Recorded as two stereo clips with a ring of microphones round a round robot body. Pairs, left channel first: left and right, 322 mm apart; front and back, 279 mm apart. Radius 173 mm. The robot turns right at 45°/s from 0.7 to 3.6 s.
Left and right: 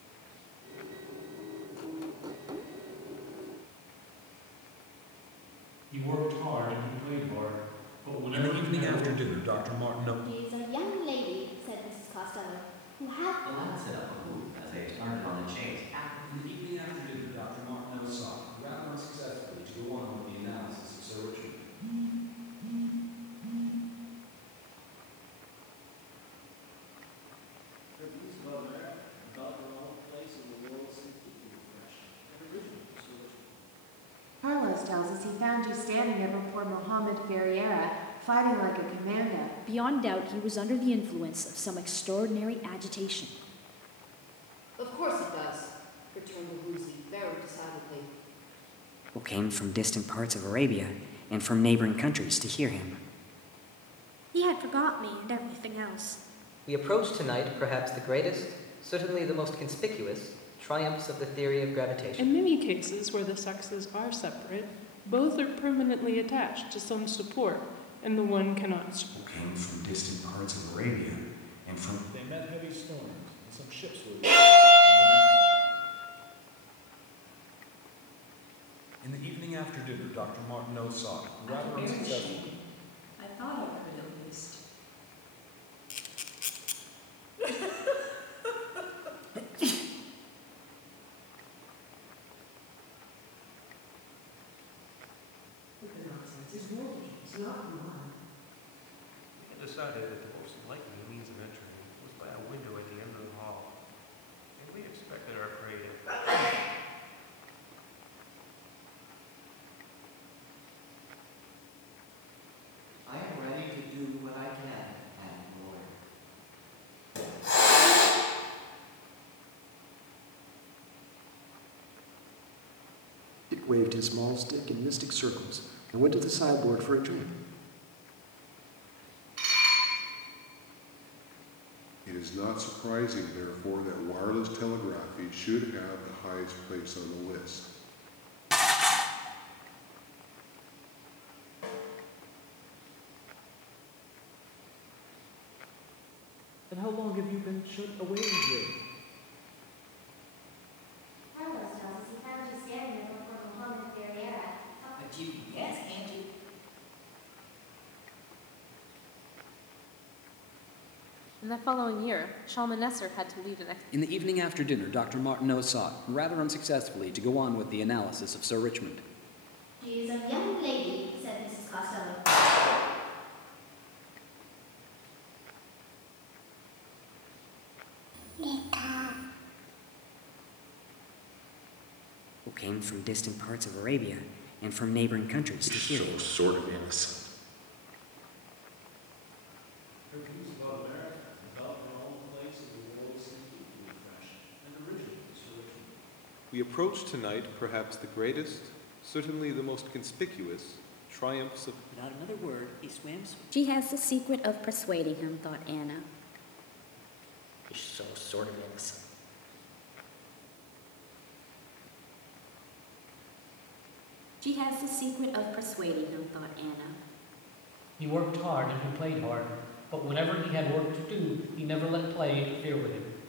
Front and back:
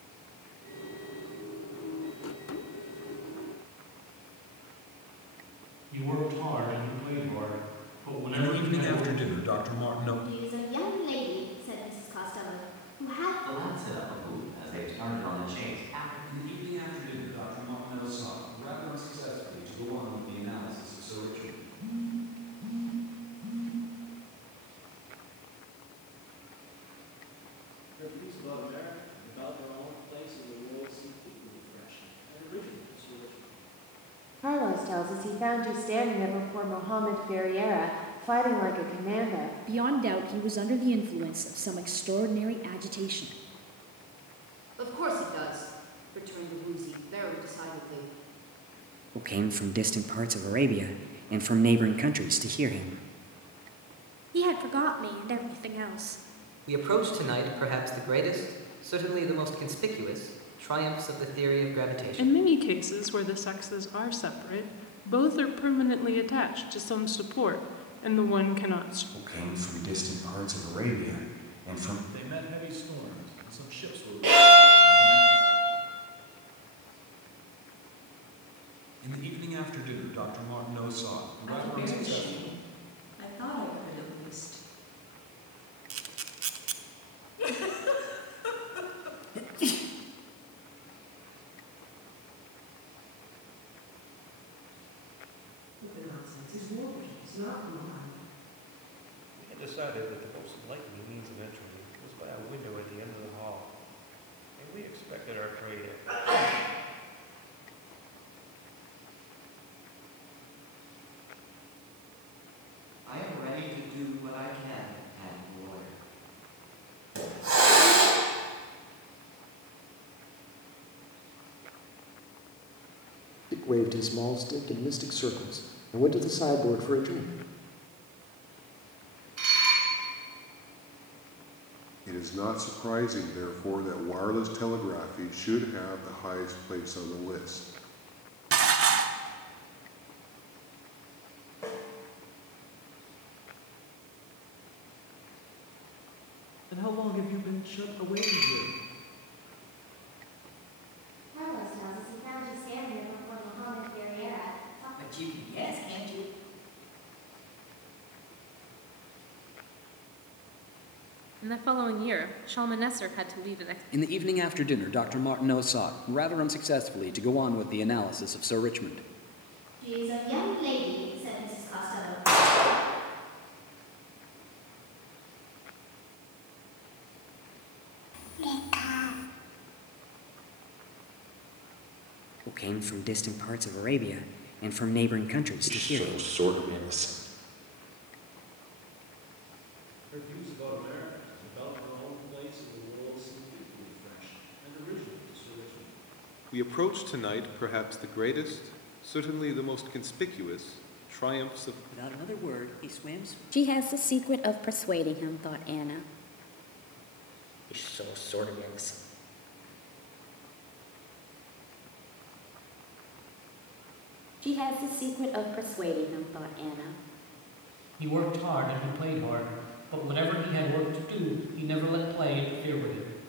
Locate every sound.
5.9 s a man speaking: 160° right, 5.5 m
8.3 s a man speaking: 35° right, 1.4 m
10.2 s a woman speaking: 20° left, 1.9 m
13.4 s a man speaking: 155° right, 5.5 m
16.3 s a man speaking: 155° right, 8 m
21.8 s a phone buzzing: 160° right, 3.5 m
28.0 s a man speaking: 60° left, 8.5 m
34.4 s a woman speaking: 95° right, 1.3 m
39.7 s a woman speaking: 175° left, 1.0 m
44.8 s a woman speaking: 155° left, 2 m
49.1 s a man speaking: straight behind, 0.9 m
54.3 s a woman speaking: 135° right, 1.0 m
56.7 s a man speaking: 175° left, 1.7 m
62.2 s a woman speaking: 25° left, 1.2 m
69.1 s a man speaking: 105° left, 3.5 m
72.0 s a man speaking: 155° right, 2 m
74.2 s a violin: 155° right, 5 m
79.0 s a man speaking: 175° left, 2.5 m
81.5 s a woman speaking: 50° left, 6 m
85.9 s a camera shutter: 150° left, 0.9 m
87.4 s a giggle: 5° left, 2 m
89.3 s a sneeze: 5° right, 1.1 m
95.8 s a woman speaking: 165° left, 7 m
99.4 s a man speaking: 120° left, 2.5 m
106.1 s a sneeze: 170° left, 6.5 m
113.1 s a man speaking: 170° right, 6.5 m
117.2 s a hiss: 145° left, 4 m
123.5 s a man speaking: 75° right, 1.2 m
129.4 s dishes clattering: 135° right, 5 m
132.1 s a man speaking: 70° left, 1.4 m
138.5 s dishes clattering: straight behind, 0.9 m
141.6 s a snare drum: 80° left, 2.5 m
146.7 s a man speaking: 5° left, 1.2 m
148.2 s dishes clattering: 120° left, 2.5 m
151.3 s a woman speaking: 110° left, 6 m
155.0 s a man speaking: 45° left, 5.5 m
161.4 s a woman speaking: 165° left, 0.9 m
163.9 s a man speaking: 40° left, 0.8 m
169.8 s a woman speaking: 175° right, 7 m
172.2 s a gunshot: 100° left, 5 m
178.1 s a child speaking: 15° right, 1.1 m
182.5 s a man speaking: 45° left, 1.0 m
185.7 s a man speaking: 125° right, 1.4 m
190.1 s a man speaking: 135° left, 7 m
196.5 s a man speaking: 35° left, 1.1 m
201.9 s a man speaking: 35° left, 1.4 m
203.5 s a woman speaking: 45° left, 0.8 m
207.7 s a man speaking: 45° left, 2 m
214.4 s a woman speaking: 95° right, 1.7 m
218.0 s a man speaking: 175° left, 3.5 m